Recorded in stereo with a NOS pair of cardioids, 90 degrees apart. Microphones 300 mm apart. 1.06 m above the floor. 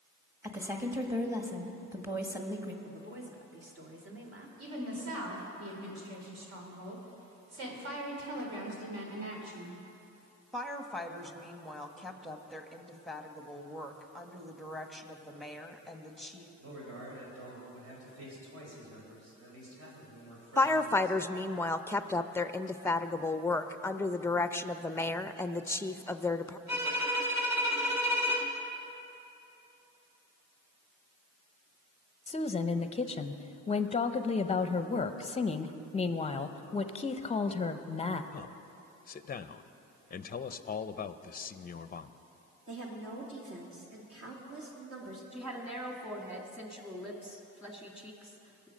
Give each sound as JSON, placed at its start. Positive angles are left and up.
{"t": 0.4, "sound": "a woman speaking", "azimuth_deg": -10, "distance_m": 1.8}
{"t": 2.8, "sound": "a woman speaking", "azimuth_deg": -45, "distance_m": 2.5}
{"t": 4.6, "sound": "a woman speaking", "azimuth_deg": -60, "distance_m": 3.5}
{"t": 10.5, "sound": "a woman speaking", "azimuth_deg": 0, "distance_m": 1.3}
{"t": 16.6, "sound": "a man speaking", "azimuth_deg": -50, "distance_m": 4.5}
{"t": 20.6, "sound": "a woman speaking", "azimuth_deg": 10, "distance_m": 0.5}
{"t": 26.7, "sound": "a violin", "azimuth_deg": -10, "distance_m": 2.5}
{"t": 32.3, "sound": "a woman speaking", "azimuth_deg": 20, "distance_m": 0.7}
{"t": 38.3, "sound": "a man speaking", "azimuth_deg": 30, "distance_m": 0.6}
{"t": 42.7, "sound": "a woman speaking", "azimuth_deg": -50, "distance_m": 2.5}
{"t": 45.3, "sound": "a woman speaking", "azimuth_deg": -5, "distance_m": 2.0}